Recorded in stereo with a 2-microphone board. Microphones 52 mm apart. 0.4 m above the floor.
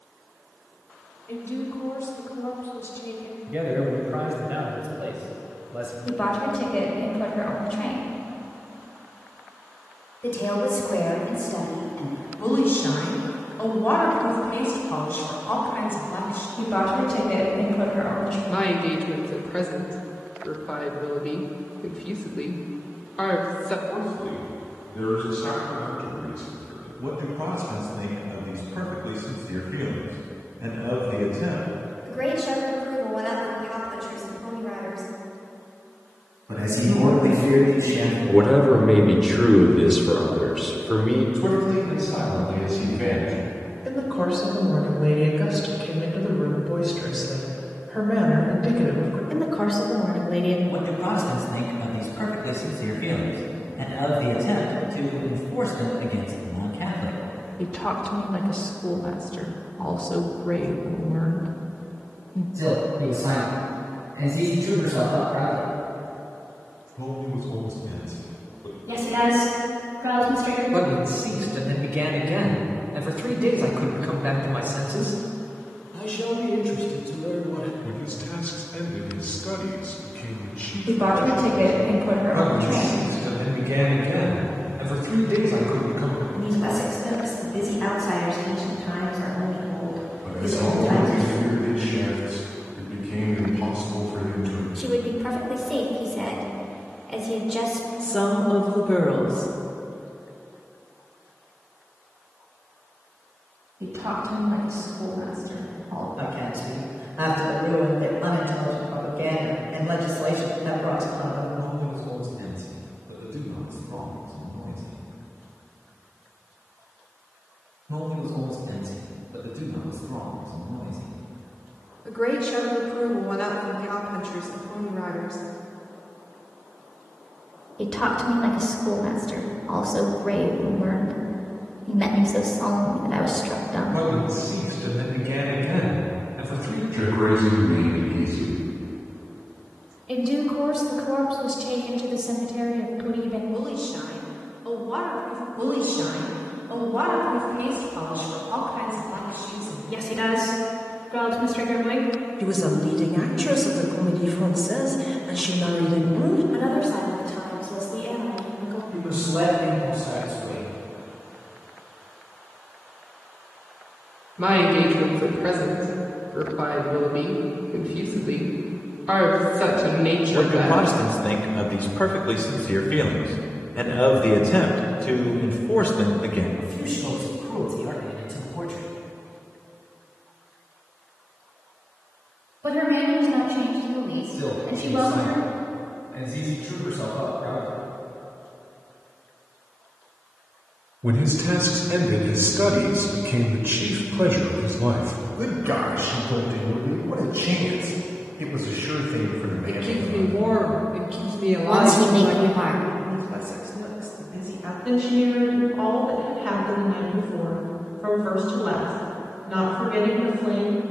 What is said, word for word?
In due course, the corpse was taken. Together, we prized it out of its place. Less we bought her ticket and put her on the train. The tail was square and steady and fully shiny. A waterproof paste polish for all kinds of blemishes. We bought her ticket and put her on the train. My engagement's a present, replied Willoughby, confusedly. I've set forthly. There is a sacramental reason. What do Protestants think of these perfectly sincere feelings, and of the attempt? A great shout of approval went up from cow punchers and pony riders. But I see mortally fear these shambles. Whatever may be true of this for others, for me, swiftly and silently as he vanished. In the course of the morning, Lady Augusta came into the room boisterously, her manner indicative of... In the course of the morning, Lady... What do Protestants think of these perfectly sincere feelings, and of the attempt to enforce them against the non-Catholic? He talked to me like a schoolmaster, also grave and learned. Still, he was silent, and Zizi drew herself up proudly. Holy was almost innocent. Yes, it has. Growled Mister Edward. But it ceased and then began again, and for three days I couldn't come back to my senses. I shall be interested to learn what... When his tasks ended, his studies became chief... He bought her ticket and put her on the train. Ceased and then began again, and for three days I couldn't come back. In these Wessex nooks, the busy outsiders of ancient times are only old. But as all the his shafts, it became impossible for him to... She would be perfectly safe, he said. As he had just... Some of the girls. He talked to him like a schoolmaster. All I can't see. After the ruin of unintelligent propaganda and legislation that brought upon them. All those was fancy, but the do not strong and noisy. All those was fancy, but the do not strong and noisy. A great shout of approval went up from cowpunchers and pony riders. He talked to me like a schoolmaster, also grave and learned. He met me so solemnly that I was struck dumb. Well, it ceased and then began again, and for three days remained easy. In due course, the corpse was taken to the cemetery of Glebe and Woollyshine, a waterproof Woollyshine, a waterproof paste polish for all kinds of black shoes. Yes, he does. Growled Mister Grimley. She was a leading actress of the Comédie Française, and she married in Moon. Another side of the times was the animal. He was slapping precisely. My engagements at present, replied Willoughby, confusedly, are of such a nature what that... What do Protestants think of these perfectly sincere feelings, and of the attempt to enforce them again? A few shows of cruelty are added to the portrait. But her manner was not changed in the least, Still, and she welcomed her. And Zizi drew herself up proudly. When his tasks ended, his studies became the chief pleasure of his life. Good gosh, she told Willoughby, what a chance. It was a sure thing for the man. It keeps me warm. It keeps me alive. Once you make me harm. These Wessex nooks, the busy up. And she narrated all that had happened the night before, from first to last, not forgetting the flame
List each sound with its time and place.
1.3 s a woman speaking: 50° left (ahead or behind), 1.4 m
3.5 s a man speaking: 30° right (ahead or behind), 1.6 m
6.0 s a woman speaking: 15° left (ahead or behind), 1.7 m
10.2 s a woman speaking: 45° left (ahead or behind), 1.4 m
12.4 s a woman speaking: 40° left (ahead or behind), 1.5 m
16.6 s a woman speaking: 15° left (ahead or behind), 2.5 m
18.5 s a woman speaking: 15° left (ahead or behind), 0.8 m
23.9 s a man speaking: 15° left (ahead or behind), 3 m
27.0 s a man speaking: 55° right (ahead or behind), 2.5 m
32.0 s a woman speaking: 5° left (ahead or behind), 2 m
36.5 s a man speaking: 70° right (ahead or behind), 2.5 m
38.3 s a man speaking: 5° right (ahead or behind), 0.8 m
41.4 s a man speaking: centre (ahead or behind), 2.5 m
43.9 s a woman speaking: centre (ahead or behind), 1.7 m
49.3 s a woman speaking: centre (ahead or behind), 1.1 m
50.7 s a man speaking: 55° left (ahead or behind), 2.0 m
57.6 s a woman speaking: 20° left (ahead or behind), 0.8 m
62.5 s a man speaking: 70° right (ahead or behind), 3 m
67.0 s a man speaking: 55° left (ahead or behind), 1.3 m
68.9 s a woman speaking: 55° right (ahead or behind), 2.5 m
70.7 s a man speaking: 35° right (ahead or behind), 1.4 m
75.9 s a man speaking: 25° left (ahead or behind), 1.4 m
77.8 s a man speaking: 30° left (ahead or behind), 1.1 m
80.9 s a woman speaking: 45° right (ahead or behind), 1.4 m
82.3 s a man speaking: 55° right (ahead or behind), 2 m
86.3 s a woman speaking: 5° right (ahead or behind), 3.5 m
90.2 s a man speaking: 10° right (ahead or behind), 1.9 m
94.8 s a woman speaking: 5° right (ahead or behind), 1.3 m
98.0 s a woman speaking: 15° left (ahead or behind), 1.0 m
103.8 s a woman speaking: 65° right (ahead or behind), 2 m
106.2 s a woman speaking: 40° right (ahead or behind), 1.9 m
111.6 s a man speaking: 60° right (ahead or behind), 2.5 m
117.9 s a man speaking: 60° right (ahead or behind), 2.5 m
122.0 s a woman speaking: 20° left (ahead or behind), 0.8 m
127.8 s a woman speaking: 10° left (ahead or behind), 1.1 m
133.9 s a man speaking: 55° right (ahead or behind), 2.5 m
136.9 s a man speaking: 45° right (ahead or behind), 3.5 m
140.1 s a woman speaking: 15° right (ahead or behind), 1.3 m
143.5 s a woman speaking: 10° left (ahead or behind), 1.0 m
145.6 s a woman speaking: 40° right (ahead or behind), 2 m
149.9 s a woman speaking: 10° left (ahead or behind), 1.4 m
152.4 s a woman speaking: 5° right (ahead or behind), 1.2 m
156.5 s a woman speaking: 20° left (ahead or behind), 1.5 m
158.9 s a man speaking: 25° right (ahead or behind), 2.5 m
164.4 s a woman speaking: 25° right (ahead or behind), 1.2 m
170.3 s a man speaking: 30° left (ahead or behind), 0.8 m
176.6 s a man speaking: 5° left (ahead or behind), 2.5 m
182.6 s a woman speaking: 55° right (ahead or behind), 1.5 m
184.3 s a man speaking: 45° left (ahead or behind), 1.8 m
191.0 s a man speaking: 45° right (ahead or behind), 1.1 m
195.4 s a man speaking: 50° right (ahead or behind), 1.5 m
199.7 s a woman speaking: 20° right (ahead or behind), 0.8 m
201.7 s a woman speaking: 20° right (ahead or behind), 1.0 m
203.0 s a woman speaking: 40° right (ahead or behind), 1.3 m
204.8 s a woman speaking: 15° right (ahead or behind), 1.9 m